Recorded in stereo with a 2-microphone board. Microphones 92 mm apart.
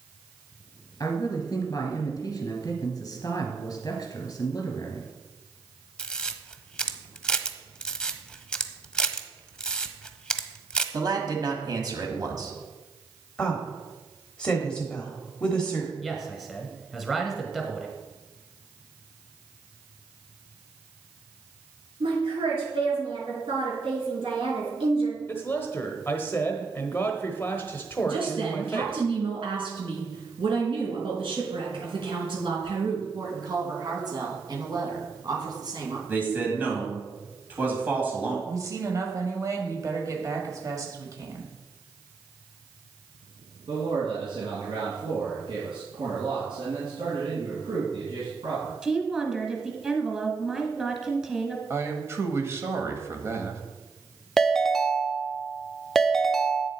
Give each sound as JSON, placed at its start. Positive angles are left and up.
{"t": 1.0, "sound": "a man speaking", "side_deg": 45, "distance_m": 2.0}
{"t": 6.0, "sound": "a camera shutter", "side_deg": 10, "distance_m": 0.6}
{"t": 10.9, "sound": "a man speaking", "side_deg": -45, "distance_m": 1.7}
{"t": 13.4, "sound": "a woman speaking", "side_deg": 10, "distance_m": 1.3}
{"t": 16.0, "sound": "a man speaking", "side_deg": -5, "distance_m": 1.8}
{"t": 22.0, "sound": "a woman speaking", "side_deg": -75, "distance_m": 4.0}
{"t": 25.3, "sound": "a man speaking", "side_deg": 25, "distance_m": 0.9}
{"t": 28.1, "sound": "a woman speaking", "side_deg": -70, "distance_m": 3.5}
{"t": 33.1, "sound": "a woman speaking", "side_deg": -50, "distance_m": 2.5}
{"t": 36.1, "sound": "a man speaking", "side_deg": -20, "distance_m": 2.5}
{"t": 38.5, "sound": "a woman speaking", "side_deg": -40, "distance_m": 1.6}
{"t": 43.7, "sound": "a man speaking", "side_deg": -65, "distance_m": 3.0}
{"t": 48.8, "sound": "a woman speaking", "side_deg": -10, "distance_m": 1.6}
{"t": 51.7, "sound": "a man speaking", "side_deg": -30, "distance_m": 1.3}
{"t": 54.4, "sound": "a ringtone", "side_deg": 5, "distance_m": 0.6}